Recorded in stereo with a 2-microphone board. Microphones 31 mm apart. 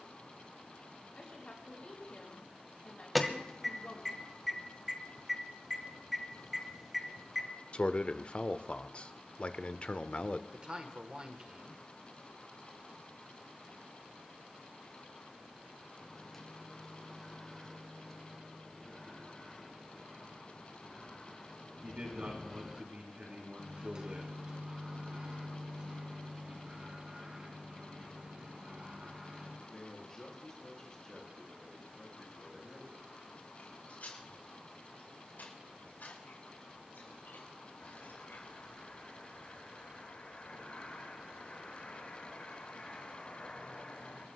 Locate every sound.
1.1 s a woman speaking: 30° left (ahead or behind), 5.5 m
3.1 s an alarm: centre (ahead or behind), 1.7 m
7.7 s a man speaking: 35° left (ahead or behind), 0.9 m
10.5 s a man speaking: 30° right (ahead or behind), 1.7 m
16.0 s a microwave: 10° left (ahead or behind), 1.1 m
21.8 s a man speaking: 50° right (ahead or behind), 4.5 m
23.6 s a microwave: 30° right (ahead or behind), 3.5 m
29.7 s a man speaking: 20° left (ahead or behind), 4.5 m
33.6 s footsteps: 50° left (ahead or behind), 5.5 m; by 38.4 s 80° left, 5.5 m
37.8 s a bird: 45° left (ahead or behind), 8.5 m